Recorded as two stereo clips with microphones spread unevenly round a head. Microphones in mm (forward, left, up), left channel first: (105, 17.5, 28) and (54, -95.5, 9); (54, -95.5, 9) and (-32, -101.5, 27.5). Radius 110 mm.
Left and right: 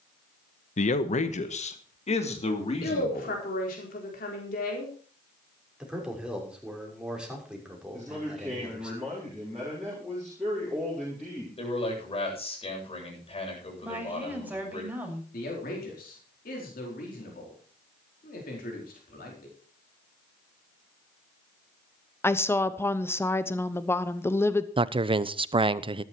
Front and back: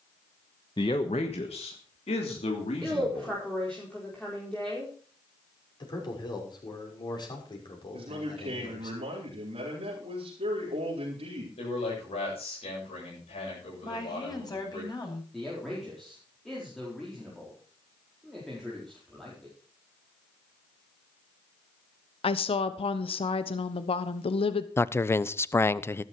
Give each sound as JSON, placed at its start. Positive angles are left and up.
{"t": 0.8, "sound": "a man speaking", "azimuth_deg": 75, "distance_m": 1.1}
{"t": 2.8, "sound": "a woman speaking", "azimuth_deg": 90, "distance_m": 4.5}
{"t": 5.8, "sound": "a man speaking", "azimuth_deg": -30, "distance_m": 6.0}
{"t": 7.9, "sound": "a man speaking", "azimuth_deg": 160, "distance_m": 4.5}
{"t": 11.6, "sound": "a man speaking", "azimuth_deg": 30, "distance_m": 8.0}
{"t": 13.8, "sound": "a woman speaking", "azimuth_deg": -35, "distance_m": 6.5}
{"t": 15.3, "sound": "a man speaking", "azimuth_deg": 95, "distance_m": 4.5}
{"t": 22.2, "sound": "a woman speaking", "azimuth_deg": -5, "distance_m": 1.0}
{"t": 24.8, "sound": "a man speaking", "azimuth_deg": -65, "distance_m": 0.8}